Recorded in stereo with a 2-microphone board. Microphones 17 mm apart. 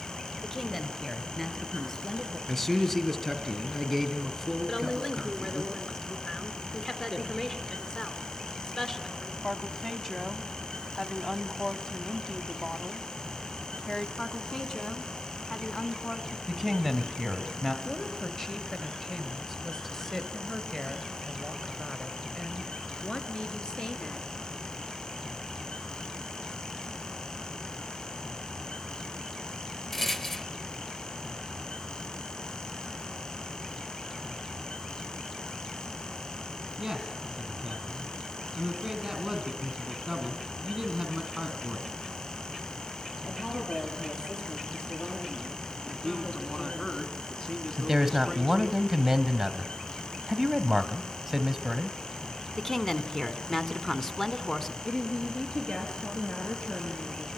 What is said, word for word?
The king then appeared and acted upon a splendid book. As soon as he was tucked in, I gave him a full But only Link knew where the woman was to be found and kept that information to himself, especially Barkilphedro, having uncorked and emptied the bottle, carried Barkilphedro, having uncorked. The king then appeared. Now, one of her chief entertainments was to sit in her garret and walk about it. And what made you say that? Yes, said the captain. I'm afraid that was the principal trouble. You didn't have much heart for it. But there is not one of them to mend another. Have you read Markham? Said Miss Vernon. The king then appeared, mounted upon a splendid horse. It is easy to guess how the matter terminated.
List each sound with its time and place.
0.4 s a woman speaking: 40° left (ahead or behind), 3 m; by 2.4 s 20° left (ahead or behind), 5.5 m
2.5 s a man speaking: 20° left (ahead or behind), 3 m
4.7 s a woman speaking: 45° left (ahead or behind), 3 m
9.4 s a woman speaking: 25° left (ahead or behind), 1.2 m
14.2 s a woman speaking: 50° left (ahead or behind), 2 m
16.5 s a woman speaking: 10° left (ahead or behind), 1.6 m
17.9 s a woman speaking: 30° left (ahead or behind), 3 m
23.0 s a woman speaking: 65° left (ahead or behind), 3 m
29.9 s a rattle: 15° left (ahead or behind), 1.1 m
36.8 s a man speaking: 20° right (ahead or behind), 2.5 m
43.2 s a woman speaking: 70° left (ahead or behind), 8 m
45.9 s a man speaking: 45° left (ahead or behind), 2 m
47.8 s a man speaking: 15° right (ahead or behind), 1.3 m
52.6 s a woman speaking: 30° left (ahead or behind), 1.5 m
54.9 s a woman speaking: 65° left (ahead or behind), 4.5 m